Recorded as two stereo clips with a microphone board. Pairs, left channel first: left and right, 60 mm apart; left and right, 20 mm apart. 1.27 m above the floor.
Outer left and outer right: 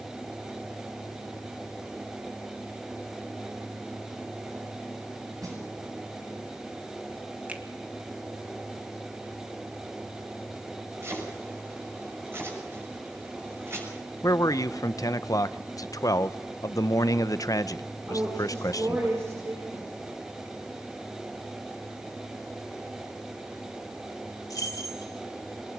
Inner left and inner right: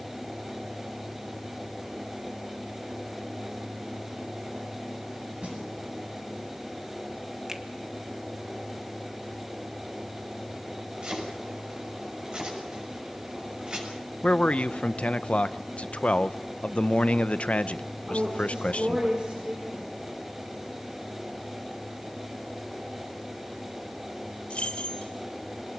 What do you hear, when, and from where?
5.4 s a snare drum: 75° right (ahead or behind), 9.5 m
7.5 s a finger snap: 25° right (ahead or behind), 1.7 m
11.0 s chopping: 45° right (ahead or behind), 6.5 m
14.2 s a man speaking: 80° left, 0.6 m
18.1 s a woman speaking: 50° right (ahead or behind), 5 m
24.5 s keys jangling: 80° left, 1.3 m